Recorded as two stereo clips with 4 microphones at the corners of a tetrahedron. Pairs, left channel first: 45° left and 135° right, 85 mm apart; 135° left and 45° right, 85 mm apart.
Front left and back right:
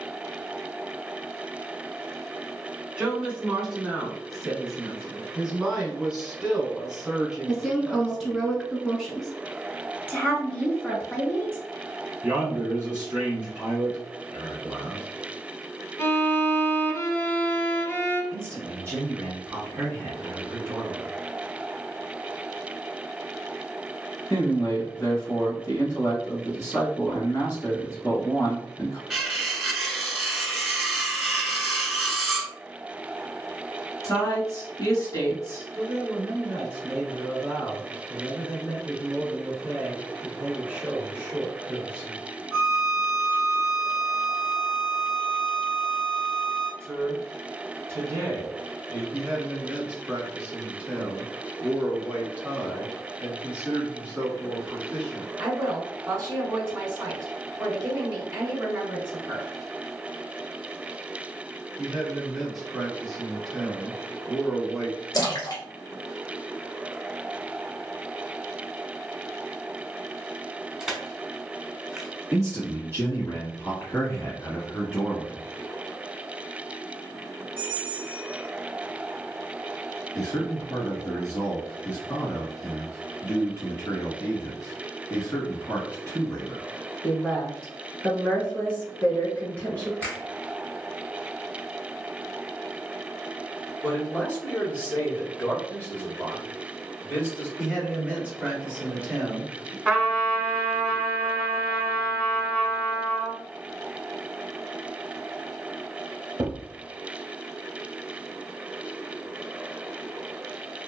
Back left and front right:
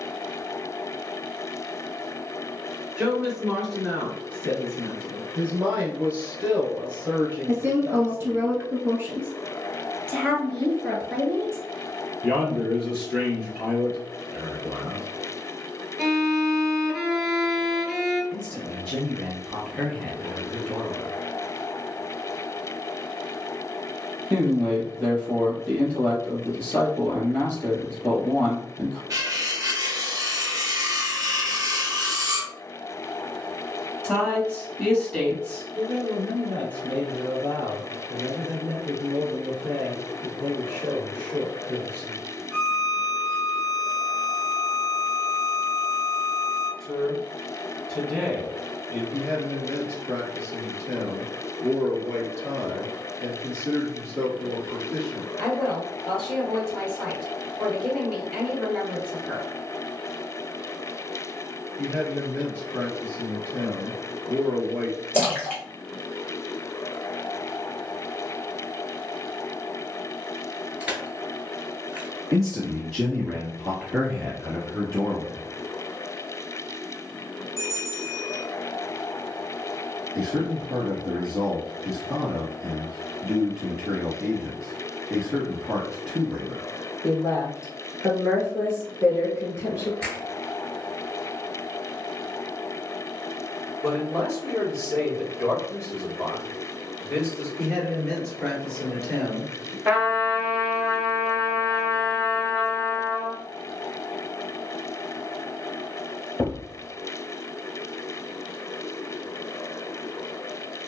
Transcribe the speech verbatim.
Show Mister Marston out, said his master. His mind was still a surging. Assumed almost heroic proportions. To have me for a playmate? Yonder is a strange pilot, Eric laughed. Instantly, Ginny Wren popped her head out of the doorway. Seemingly, therefore, the intellect of the disciple and master is but one, and besides, the estates. Well, there were many nights made in her vow. I never had met with more than a fag who would show a short courtesy. Sir, today, if he had an immense practice in the town, wore a white tie, and considered himself more proficient. I will, while she avoids my sight, or the giving me any remembrance of her. He had an immense practice in the town, wore a white tie. Instantly, Jenny Wren popped her head out of her doorway. A certain part of the result is thought of as due to material agents, a certain part to labor. He laughed, a mirthless, bitter, contemptuous. But unless we are to say that darkness is upon him, this does... He had an immense practice in the town.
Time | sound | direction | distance
3.0 | a woman speaking | 80° right | 1.1 m
5.3 | a woman speaking | 70° right | 1.1 m
7.5 | a woman speaking | 50° right | 1.5 m
10.1 | a woman speaking | 70° left | 1.5 m
12.2 | a man speaking | 165° right | 1.1 m
16.0 | a violin | 45° left | 0.7 m
18.3 | a man speaking | 160° right | 1.4 m
24.3 | a man speaking | 80° left | 1.8 m
29.1 | cutlery clinking | 50° right | 0.9 m
34.0 | a woman speaking | 75° left | 1.9 m
35.8 | a man speaking | 175° left | 1.3 m
42.5 | a violin | straight behind | 1.9 m
46.8 | a man speaking | 145° right | 1.4 m
49.1 | a man speaking | 160° left | 1.3 m
55.4 | a woman speaking | 150° right | 1.3 m
61.8 | a man speaking | 130° left | 1.3 m
65.1 | a splash | 75° left | 1.2 m
70.8 | crushing | 65° right | 0.8 m
72.3 | a man speaking | 50° left | 1.7 m
77.6 | a bell | 170° left | 1.7 m
80.2 | a man speaking | 50° left | 1.6 m
87.0 | a woman speaking | 105° left | 1.5 m
90.0 | a finger snap | 80° left | 1.5 m
93.8 | a man speaking | 110° left | 1.9 m
97.6 | a man speaking | 165° right | 1.3 m
99.8 | a trumpet | 80° right | 1.2 m
106.4 | a thud | 145° right | 1.0 m